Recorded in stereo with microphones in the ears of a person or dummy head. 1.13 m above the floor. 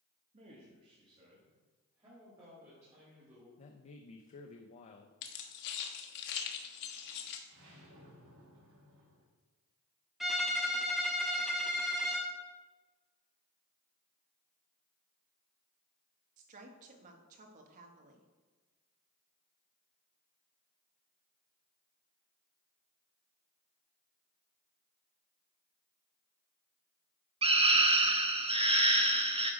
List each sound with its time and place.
0.3 s a man speaking: 30° right (ahead or behind), 1.4 m; by 3.5 s 15° right (ahead or behind), 3.5 m
3.6 s a man speaking: 40° left (ahead or behind), 0.5 m
5.2 s keys jangling: 65° left (ahead or behind), 1.1 m
7.5 s a whoosh: 70° right (ahead or behind), 2.5 m
10.2 s a violin: centre (ahead or behind), 0.9 m
16.4 s a woman speaking: 40° right (ahead or behind), 1.2 m
27.4 s a scream: 25° right (ahead or behind), 0.8 m